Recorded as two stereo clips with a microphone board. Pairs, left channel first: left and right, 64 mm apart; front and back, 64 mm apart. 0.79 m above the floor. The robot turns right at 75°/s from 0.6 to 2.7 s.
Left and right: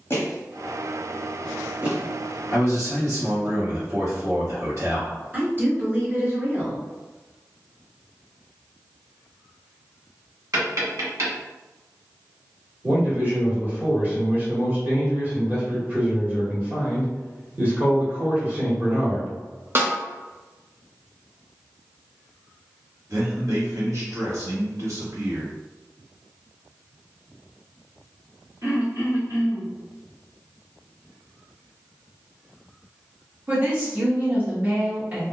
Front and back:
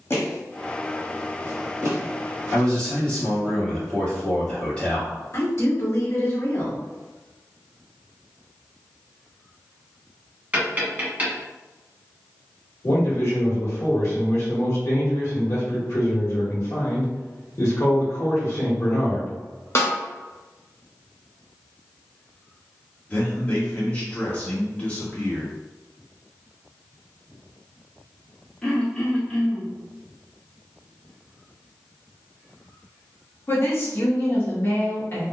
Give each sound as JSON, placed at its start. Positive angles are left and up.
{"t": 0.1, "sound": "footsteps", "azimuth_deg": 45, "distance_m": 1.6}
{"t": 2.5, "sound": "a man speaking", "azimuth_deg": -80, "distance_m": 1.7}
{"t": 5.3, "sound": "a woman speaking", "azimuth_deg": -35, "distance_m": 1.8}
{"t": 10.5, "sound": "tapping", "azimuth_deg": -115, "distance_m": 1.3}
{"t": 12.8, "sound": "a man speaking", "azimuth_deg": -30, "distance_m": 1.8}
{"t": 19.8, "sound": "a snare drum", "azimuth_deg": -45, "distance_m": 0.8}
{"t": 23.1, "sound": "a man speaking", "azimuth_deg": -65, "distance_m": 1.6}
{"t": 28.6, "sound": "throat clearing", "azimuth_deg": -70, "distance_m": 1.6}
{"t": 33.5, "sound": "a woman speaking", "azimuth_deg": -35, "distance_m": 1.4}